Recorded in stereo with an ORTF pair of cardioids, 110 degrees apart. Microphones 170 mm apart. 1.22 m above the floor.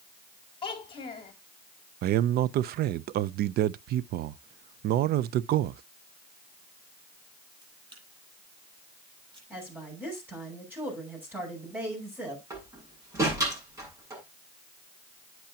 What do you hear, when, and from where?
0.6 s a child speaking: 30° left, 3.5 m
2.0 s a man speaking: 65° right, 0.6 m
7.6 s a camera shutter: 30° right, 6.5 m
9.5 s a woman speaking: 10° right, 7 m
12.5 s a door slam: 20° right, 7.5 m